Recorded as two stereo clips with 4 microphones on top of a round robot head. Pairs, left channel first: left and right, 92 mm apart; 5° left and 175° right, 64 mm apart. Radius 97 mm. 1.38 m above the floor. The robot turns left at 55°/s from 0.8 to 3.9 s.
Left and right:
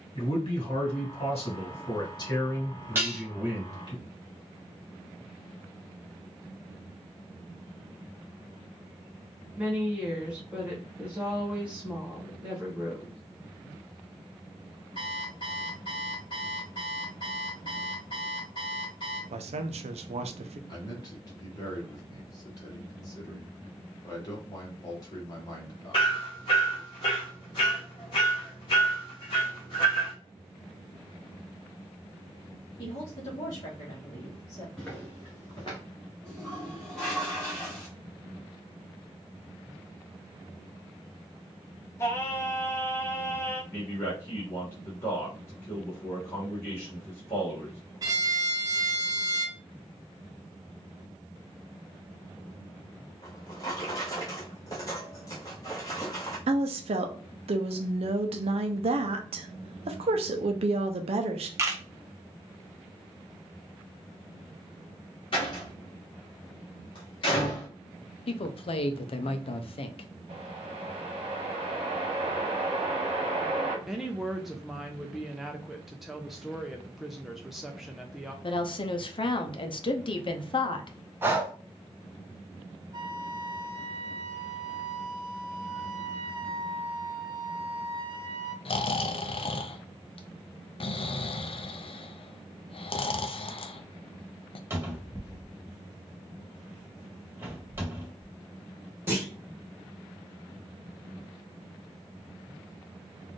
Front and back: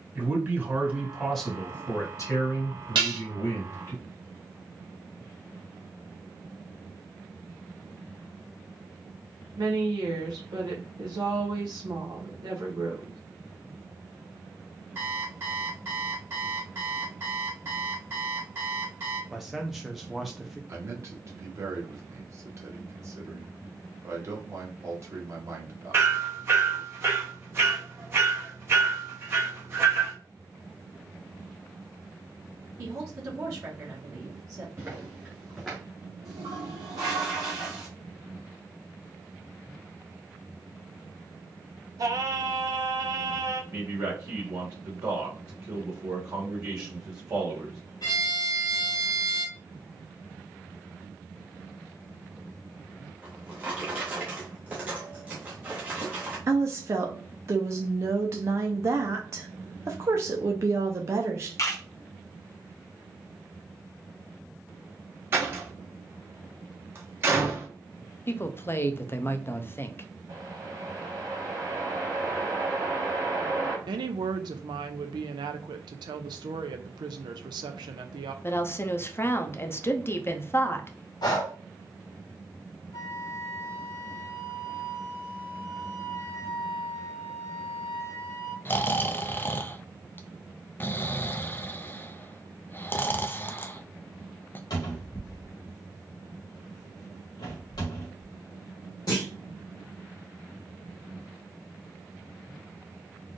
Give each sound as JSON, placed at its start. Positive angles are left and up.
{"t": 0.1, "sound": "a man speaking", "azimuth_deg": 120, "distance_m": 1.8}
{"t": 3.0, "sound": "dishes clattering", "azimuth_deg": -160, "distance_m": 0.8}
{"t": 9.6, "sound": "a woman speaking", "azimuth_deg": -170, "distance_m": 1.5}
{"t": 14.9, "sound": "an alarm clock", "azimuth_deg": 135, "distance_m": 2.0}
{"t": 19.3, "sound": "a man speaking", "azimuth_deg": -85, "distance_m": 0.6}
{"t": 20.7, "sound": "a man speaking", "azimuth_deg": 140, "distance_m": 1.5}
{"t": 25.9, "sound": "hammering", "azimuth_deg": 140, "distance_m": 1.0}
{"t": 32.8, "sound": "a woman speaking", "azimuth_deg": 145, "distance_m": 1.5}
{"t": 34.8, "sound": "footsteps", "azimuth_deg": 170, "distance_m": 1.4}
{"t": 36.2, "sound": "a toilet flushing", "azimuth_deg": 175, "distance_m": 2.0}
{"t": 42.0, "sound": "singing", "azimuth_deg": 150, "distance_m": 0.7}
{"t": 43.7, "sound": "a man speaking", "azimuth_deg": 155, "distance_m": 1.9}
{"t": 48.0, "sound": "a violin", "azimuth_deg": -40, "distance_m": 0.6}
{"t": 53.2, "sound": "a drawer", "azimuth_deg": 140, "distance_m": 0.8}
{"t": 56.5, "sound": "a woman speaking", "azimuth_deg": -120, "distance_m": 0.5}
{"t": 61.6, "sound": "a camera shutter", "azimuth_deg": -30, "distance_m": 1.0}
{"t": 65.3, "sound": "a door slam", "azimuth_deg": 130, "distance_m": 1.1}
{"t": 68.3, "sound": "a man speaking", "azimuth_deg": 65, "distance_m": 0.5}
{"t": 70.3, "sound": "a whoosh", "azimuth_deg": -125, "distance_m": 1.1}
{"t": 73.9, "sound": "a woman speaking", "azimuth_deg": 180, "distance_m": 0.6}
{"t": 78.4, "sound": "a woman speaking", "azimuth_deg": 60, "distance_m": 0.7}
{"t": 81.2, "sound": "breathing", "azimuth_deg": -25, "distance_m": 0.9}
{"t": 82.9, "sound": "a flute", "azimuth_deg": -45, "distance_m": 0.7}
{"t": 88.7, "sound": "snoring", "azimuth_deg": 65, "distance_m": 0.5}
{"t": 94.7, "sound": "a cupboard door", "azimuth_deg": -25, "distance_m": 1.6}
{"t": 99.1, "sound": "a clunk", "azimuth_deg": -35, "distance_m": 1.2}